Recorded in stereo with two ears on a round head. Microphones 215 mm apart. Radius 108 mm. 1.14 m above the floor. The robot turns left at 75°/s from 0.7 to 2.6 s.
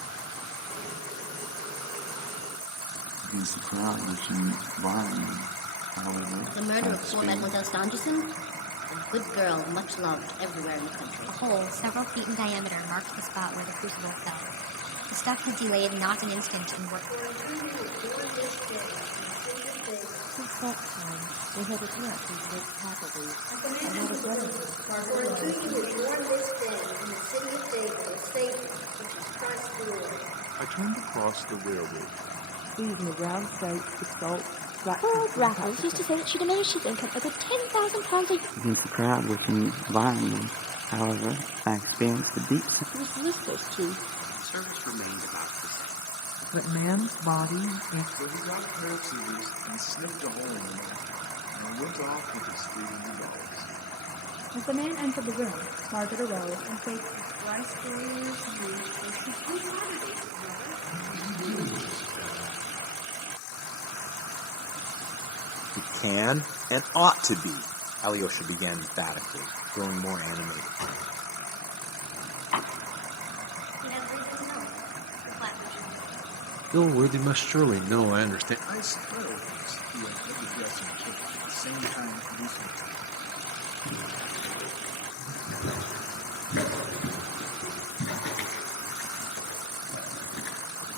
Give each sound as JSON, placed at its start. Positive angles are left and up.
{"t": 3.2, "sound": "a man speaking", "side_deg": -85, "distance_m": 1.4}
{"t": 6.5, "sound": "a woman speaking", "side_deg": 55, "distance_m": 1.4}
{"t": 11.3, "sound": "a woman speaking", "side_deg": -75, "distance_m": 1.3}
{"t": 17.1, "sound": "a woman speaking", "side_deg": 45, "distance_m": 4.5}
{"t": 20.3, "sound": "a woman speaking", "side_deg": -25, "distance_m": 1.1}
{"t": 23.5, "sound": "a woman speaking", "side_deg": 40, "distance_m": 7.0}
{"t": 25.1, "sound": "a woman speaking", "side_deg": -35, "distance_m": 5.0}
{"t": 30.6, "sound": "a man speaking", "side_deg": -55, "distance_m": 0.9}
{"t": 32.7, "sound": "a woman speaking", "side_deg": 10, "distance_m": 1.0}
{"t": 35.0, "sound": "a woman speaking", "side_deg": 20, "distance_m": 0.7}
{"t": 38.6, "sound": "a man speaking", "side_deg": -5, "distance_m": 0.5}
{"t": 42.9, "sound": "a woman speaking", "side_deg": -25, "distance_m": 0.9}
{"t": 44.4, "sound": "a man speaking", "side_deg": 70, "distance_m": 1.9}
{"t": 46.5, "sound": "a woman speaking", "side_deg": 65, "distance_m": 0.8}
{"t": 48.1, "sound": "a man speaking", "side_deg": 60, "distance_m": 2.0}
{"t": 54.5, "sound": "a woman speaking", "side_deg": 0, "distance_m": 1.6}
{"t": 57.1, "sound": "a woman speaking", "side_deg": -45, "distance_m": 3.0}
{"t": 59.5, "sound": "a woman speaking", "side_deg": -45, "distance_m": 2.5}
{"t": 60.9, "sound": "a man speaking", "side_deg": -5, "distance_m": 8.5}
{"t": 65.8, "sound": "a man speaking", "side_deg": 15, "distance_m": 0.7}
{"t": 70.8, "sound": "a drawer", "side_deg": 65, "distance_m": 2.5}
{"t": 73.8, "sound": "a woman speaking", "side_deg": -80, "distance_m": 4.5}
{"t": 76.7, "sound": "a man speaking", "side_deg": -60, "distance_m": 0.7}
{"t": 78.7, "sound": "a man speaking", "side_deg": 60, "distance_m": 1.4}
{"t": 81.8, "sound": "a gunshot", "side_deg": -40, "distance_m": 2.5}
{"t": 83.8, "sound": "boiling", "side_deg": 45, "distance_m": 7.5}